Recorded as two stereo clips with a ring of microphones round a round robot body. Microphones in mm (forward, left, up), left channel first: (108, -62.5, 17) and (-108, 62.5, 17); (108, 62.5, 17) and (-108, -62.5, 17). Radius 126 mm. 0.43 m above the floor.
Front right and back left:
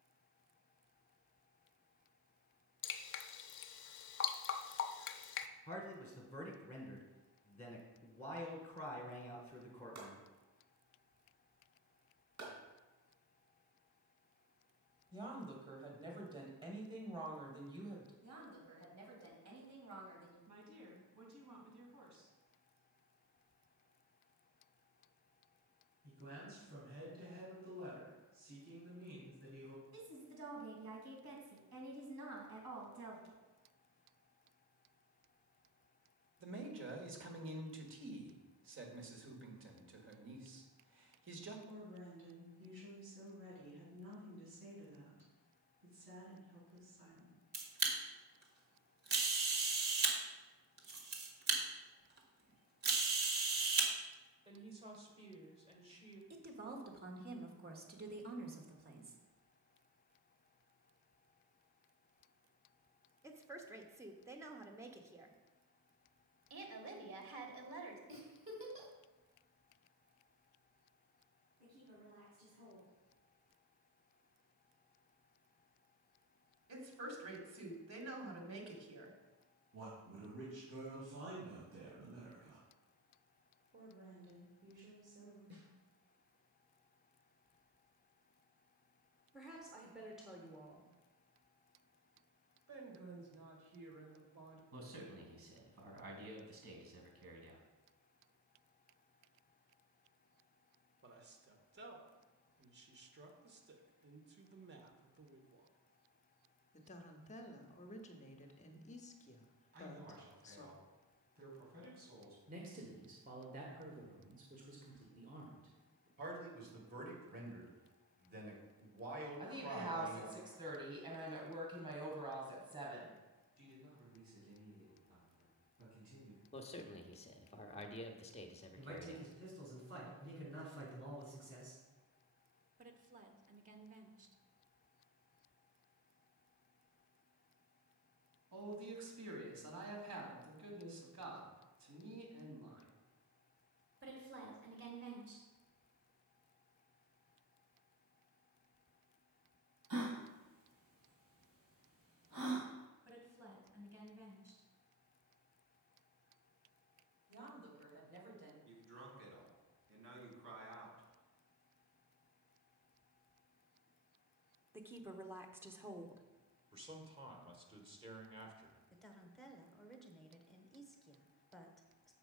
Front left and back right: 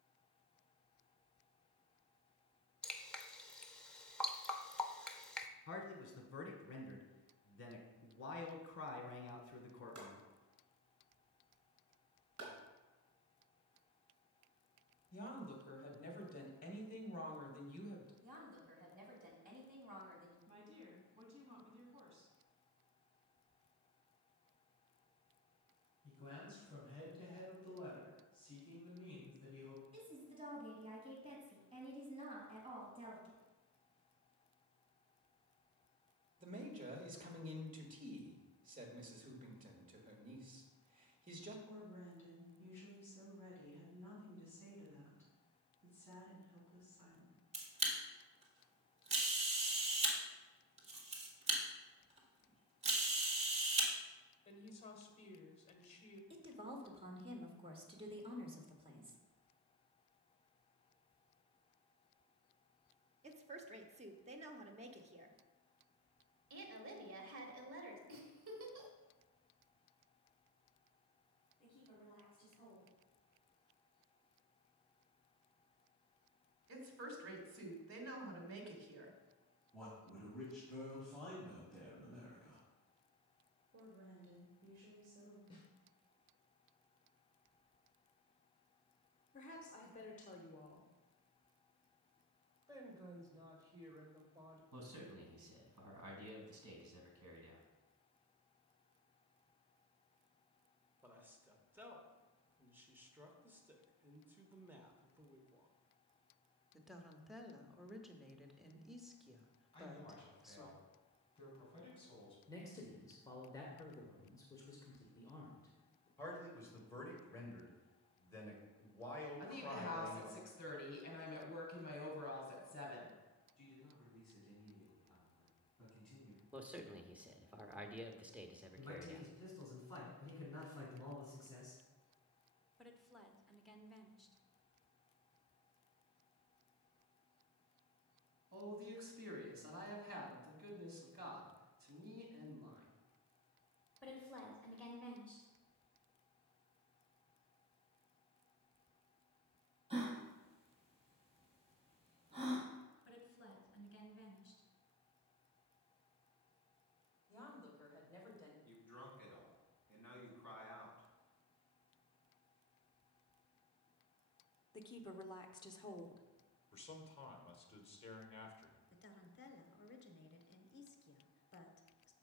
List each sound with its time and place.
2.8 s dripping: 55° right, 0.6 m
5.7 s a man speaking: 45° left, 1.2 m
9.9 s chopping: 175° left, 3 m
15.1 s a woman speaking: 80° left, 2.5 m
18.2 s a woman speaking: 155° left, 3 m
20.5 s a woman speaking: 145° left, 3 m
26.0 s a man speaking: 100° left, 3 m
29.9 s a woman speaking: 140° left, 3 m
36.4 s a man speaking: 160° left, 1.7 m
41.7 s a woman speaking: 110° left, 4 m
47.5 s a camera shutter: 160° left, 1.5 m
54.5 s a woman speaking: 90° left, 1.9 m
56.3 s a woman speaking: 155° left, 1.5 m
63.2 s a woman speaking: 145° right, 0.8 m
66.5 s a woman speaking: straight behind, 1.7 m
68.1 s a giggle: 150° right, 1.6 m
71.6 s a woman speaking: 95° left, 3 m
76.7 s a woman speaking: 175° left, 2 m
79.7 s a man speaking: 120° left, 2 m
83.7 s a woman speaking: 175° right, 1.7 m
85.5 s a snare drum: 100° left, 3.5 m
89.3 s a woman speaking: 65° left, 1.1 m
92.7 s a woman speaking: 135° left, 2 m
94.7 s a man speaking: 175° right, 3 m
101.0 s a man speaking: 130° left, 1.1 m
106.7 s a woman speaking: 60° right, 0.9 m
109.7 s a man speaking: 100° left, 3.5 m
112.5 s a man speaking: 100° left, 1.3 m
116.2 s a man speaking: 105° left, 2 m
119.4 s a woman speaking: 80° left, 3 m
123.6 s a man speaking: 120° left, 3 m
126.5 s a man speaking: 70° right, 0.8 m
128.8 s a man speaking: 105° left, 4 m
132.8 s a woman speaking: 120° left, 1.0 m
138.5 s a man speaking: 160° left, 2.5 m
144.0 s a woman speaking: 115° left, 1.8 m
149.9 s a gasp: 140° left, 3.5 m
153.1 s a woman speaking: 70° left, 2.5 m
157.3 s a woman speaking: 105° left, 2.5 m
158.6 s a man speaking: 115° left, 3 m
164.7 s a woman speaking: 80° left, 0.8 m
166.7 s a man speaking: 90° left, 1.4 m
168.9 s a woman speaking: 60° left, 1.1 m